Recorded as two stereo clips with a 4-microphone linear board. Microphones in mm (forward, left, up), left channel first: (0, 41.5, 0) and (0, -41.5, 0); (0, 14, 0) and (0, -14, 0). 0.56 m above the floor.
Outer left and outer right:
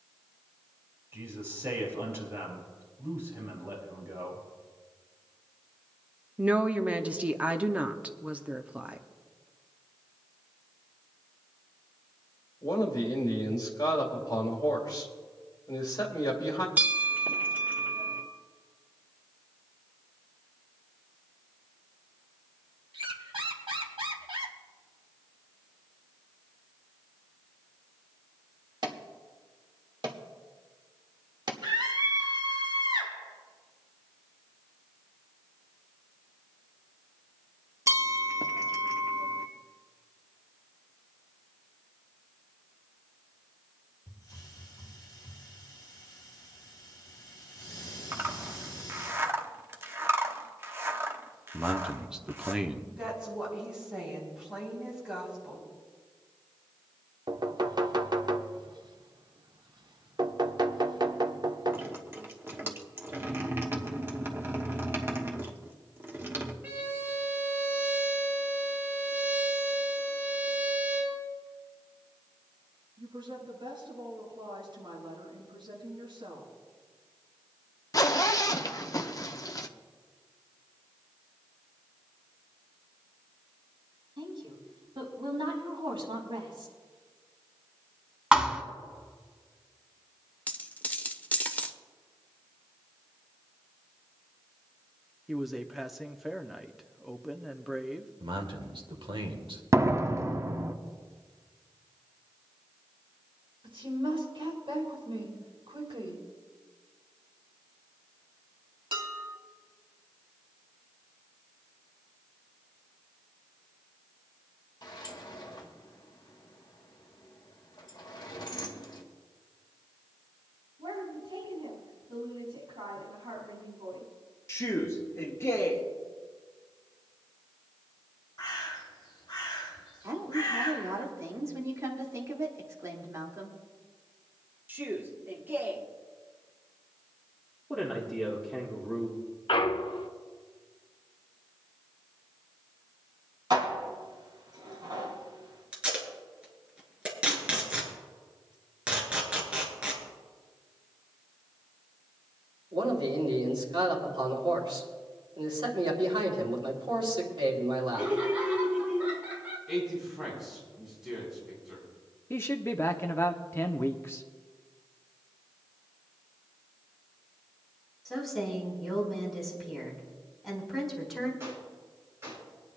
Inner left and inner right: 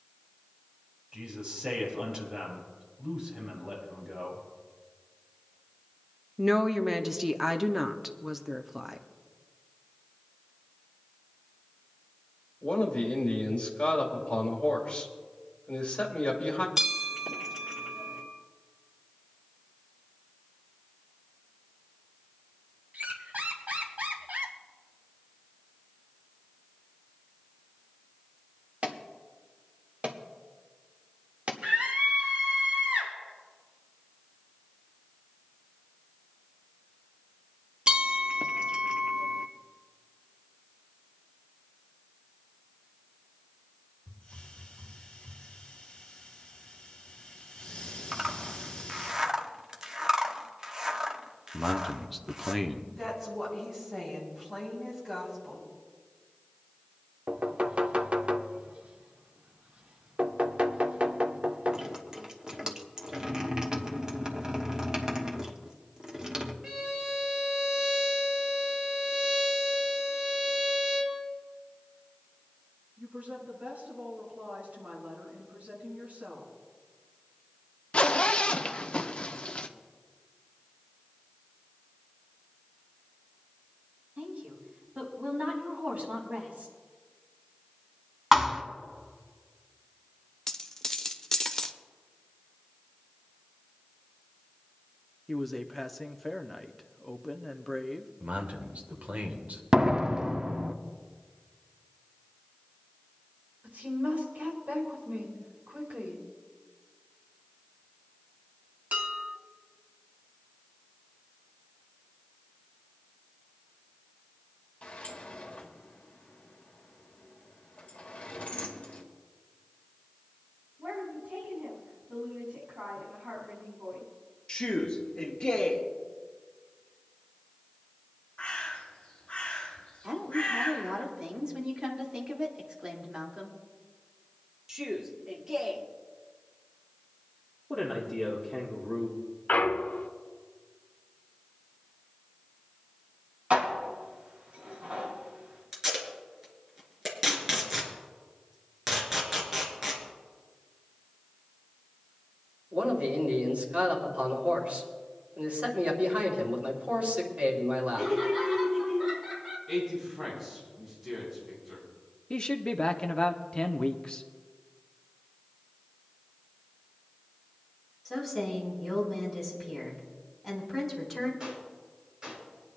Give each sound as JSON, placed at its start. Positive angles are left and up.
{"t": 1.1, "sound": "a man speaking", "side_deg": -30, "distance_m": 4.5}
{"t": 6.4, "sound": "a woman speaking", "side_deg": -15, "distance_m": 0.6}
{"t": 12.6, "sound": "a man speaking", "side_deg": 45, "distance_m": 2.0}
{"t": 16.8, "sound": "a bell", "side_deg": -20, "distance_m": 1.6}
{"t": 22.9, "sound": "a squeak", "side_deg": -80, "distance_m": 1.3}
{"t": 28.8, "sound": "an alarm", "side_deg": -55, "distance_m": 1.1}
{"t": 31.6, "sound": "a scream", "side_deg": -60, "distance_m": 4.0}
{"t": 37.9, "sound": "a bell", "side_deg": -35, "distance_m": 0.8}
{"t": 44.1, "sound": "a hiss", "side_deg": 45, "distance_m": 2.0}
{"t": 48.1, "sound": "a zipper", "side_deg": -25, "distance_m": 0.8}
{"t": 51.5, "sound": "a man speaking", "side_deg": -10, "distance_m": 0.7}
{"t": 52.9, "sound": "a woman speaking", "side_deg": -10, "distance_m": 3.5}
{"t": 57.3, "sound": "knocking", "side_deg": -50, "distance_m": 0.6}
{"t": 61.7, "sound": "dripping", "side_deg": -25, "distance_m": 1.1}
{"t": 66.6, "sound": "a violin", "side_deg": -20, "distance_m": 2.5}
{"t": 73.0, "sound": "a woman speaking", "side_deg": -60, "distance_m": 6.5}
{"t": 77.9, "sound": "a zipper", "side_deg": 40, "distance_m": 0.6}
{"t": 84.2, "sound": "a woman speaking", "side_deg": -70, "distance_m": 4.0}
{"t": 88.3, "sound": "a thud", "side_deg": -10, "distance_m": 1.2}
{"t": 90.5, "sound": "a dropped coin", "side_deg": 20, "distance_m": 0.7}
{"t": 95.3, "sound": "a man speaking", "side_deg": 0, "distance_m": 0.6}
{"t": 98.2, "sound": "a man speaking", "side_deg": -65, "distance_m": 1.4}
{"t": 99.7, "sound": "a door slam", "side_deg": -35, "distance_m": 0.5}
{"t": 103.6, "sound": "a woman speaking", "side_deg": -75, "distance_m": 4.5}
{"t": 108.9, "sound": "dishes clattering", "side_deg": -80, "distance_m": 2.5}
{"t": 114.8, "sound": "a sliding door", "side_deg": 50, "distance_m": 1.3}
{"t": 120.8, "sound": "a woman speaking", "side_deg": -75, "distance_m": 5.0}
{"t": 124.5, "sound": "a man speaking", "side_deg": 35, "distance_m": 1.3}
{"t": 128.4, "sound": "a bird", "side_deg": 50, "distance_m": 2.5}
{"t": 130.0, "sound": "a woman speaking", "side_deg": -35, "distance_m": 1.8}
{"t": 134.7, "sound": "a man speaking", "side_deg": -20, "distance_m": 1.1}
{"t": 137.7, "sound": "a man speaking", "side_deg": 0, "distance_m": 1.4}
{"t": 139.5, "sound": "a clunk", "side_deg": 75, "distance_m": 0.6}
{"t": 143.5, "sound": "dishes clattering", "side_deg": -55, "distance_m": 3.5}
{"t": 145.7, "sound": "tape being pulled", "side_deg": -15, "distance_m": 3.0}
{"t": 152.7, "sound": "a man speaking", "side_deg": -65, "distance_m": 2.5}
{"t": 157.9, "sound": "laughter", "side_deg": -15, "distance_m": 3.5}
{"t": 159.7, "sound": "a man speaking", "side_deg": -5, "distance_m": 4.0}
{"t": 162.3, "sound": "a man speaking", "side_deg": 30, "distance_m": 0.6}
{"t": 168.1, "sound": "a woman speaking", "side_deg": 0, "distance_m": 4.0}
{"t": 171.4, "sound": "a gunshot", "side_deg": -30, "distance_m": 5.0}